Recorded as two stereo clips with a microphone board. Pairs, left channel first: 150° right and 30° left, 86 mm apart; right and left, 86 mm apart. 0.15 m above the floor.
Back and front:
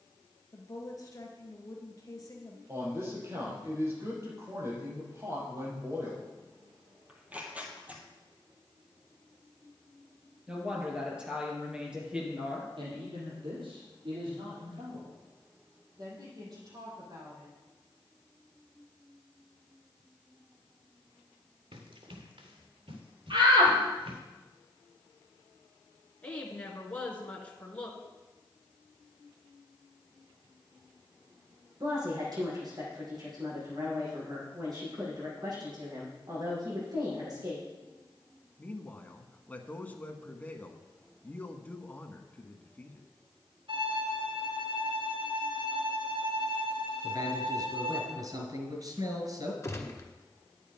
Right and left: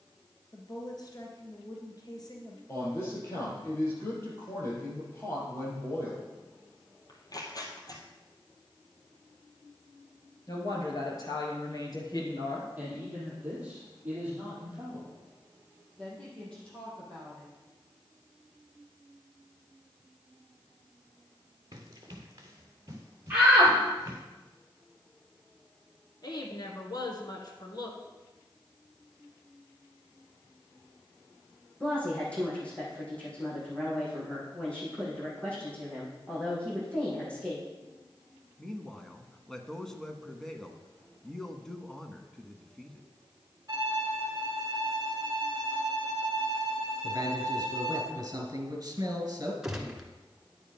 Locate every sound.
0.5 s a woman speaking: 115° right, 2.5 m
2.7 s a man speaking: 25° right, 4.5 m
7.1 s tearing paper: 45° right, 1.5 m
10.5 s a woman speaking: 50° right, 3.5 m
12.8 s a man speaking: 20° left, 4.5 m
16.0 s a woman speaking: 10° right, 5.5 m
21.7 s running footsteps: 40° left, 2 m; by 24.2 s 30° left, 4 m
23.3 s a shout: 25° left, 4 m
26.2 s a woman speaking: 85° right, 1.6 m
31.8 s a woman speaking: 10° right, 5.5 m
38.6 s a man speaking: 165° right, 1.0 m
43.7 s a violin: 40° left, 3.5 m
47.0 s a man speaking: 55° left, 2.5 m
49.6 s a gunshot: 170° left, 1.2 m